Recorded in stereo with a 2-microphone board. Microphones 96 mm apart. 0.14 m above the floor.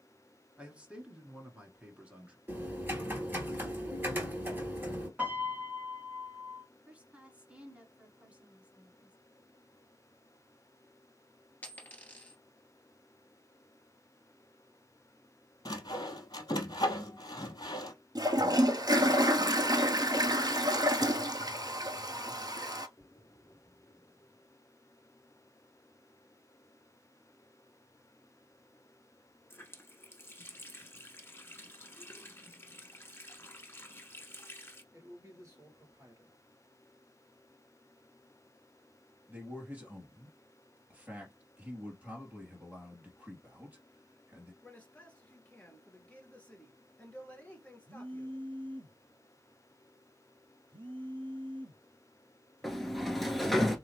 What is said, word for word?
I have stated in one of my papers on... First class stand-up for a person listening. The sole proprietor. They were his own, a fact he would probably have allowed to creep out. And run as fast as you can for the gate of the city, and don't let anything stop you.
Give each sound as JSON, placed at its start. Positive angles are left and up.
{"t": 0.6, "sound": "a man speaking", "side_deg": -15, "distance_m": 1.4}
{"t": 2.5, "sound": "typing on a keyboard", "side_deg": -25, "distance_m": 3.0}
{"t": 5.2, "sound": "a piano", "side_deg": -20, "distance_m": 1.8}
{"t": 6.9, "sound": "a woman speaking", "side_deg": -15, "distance_m": 1.3}
{"t": 11.6, "sound": "a dropped coin", "side_deg": 20, "distance_m": 1.3}
{"t": 15.7, "sound": "sawing", "side_deg": 50, "distance_m": 0.9}
{"t": 18.1, "sound": "a toilet flushing", "side_deg": -45, "distance_m": 0.6}
{"t": 23.0, "sound": "a splash", "side_deg": 40, "distance_m": 1.3}
{"t": 29.5, "sound": "a running tap", "side_deg": 25, "distance_m": 0.7}
{"t": 34.9, "sound": "a man speaking", "side_deg": -35, "distance_m": 2.5}
{"t": 39.3, "sound": "a man speaking", "side_deg": -20, "distance_m": 2.5}
{"t": 44.6, "sound": "a man speaking", "side_deg": 15, "distance_m": 2.0}
{"t": 47.9, "sound": "a phone buzzing", "side_deg": -75, "distance_m": 0.6}
{"t": 52.6, "sound": "a sliding door", "side_deg": 0, "distance_m": 1.0}